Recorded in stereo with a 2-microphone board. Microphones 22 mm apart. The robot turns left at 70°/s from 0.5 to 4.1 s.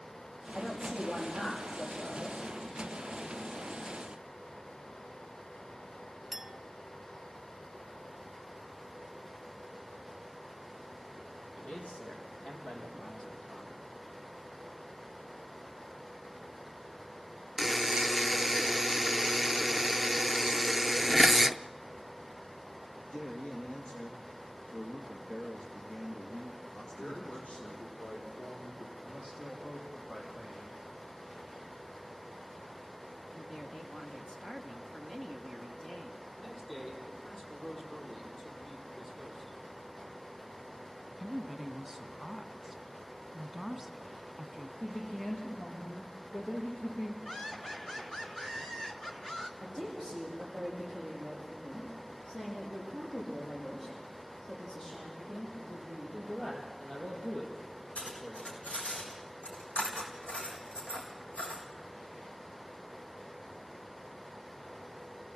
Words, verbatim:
I don't see why not. It's there. Everybody knows it. Did I read an answer where Luke of barrels began to read hostility? Very much so. By form of hostile by claim. There they wandered starving for many a weary day. Next day, the master rose early and took leave of his host. Everybody was surprised, and Darcy, after he began to wonder whether he could be. I did receive a very particular note from him, saying it would probably my worship. So this is Shannon, and you do that, and I won't do it.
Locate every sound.
0.5 s a woman speaking: 50° left, 5.5 m; by 2.4 s 80° right, 5.5 m
6.3 s a clink: 5° left (ahead or behind), 0.8 m
11.6 s a man speaking: 55° left (ahead or behind), 5 m
17.6 s a buzzer: 10° right (ahead or behind), 0.5 m
23.1 s a man speaking: 60° left (ahead or behind), 2.5 m
26.8 s a man speaking: 60° left (ahead or behind), 7 m
29.0 s a man speaking: 25° left (ahead or behind), 5 m
33.3 s a woman speaking: 40° left (ahead or behind), 1.8 m
36.4 s a man speaking: 5° left (ahead or behind), 5 m
41.2 s a woman speaking: 25° right (ahead or behind), 1.4 m
44.8 s a woman speaking: 50° left (ahead or behind), 6.5 m
47.2 s laughter: 35° left (ahead or behind), 1.9 m
49.6 s a woman speaking: 25° left (ahead or behind), 7 m
55.6 s a man speaking: 40° left (ahead or behind), 4.5 m
58.0 s cutlery clinking: 80° left, 4.5 m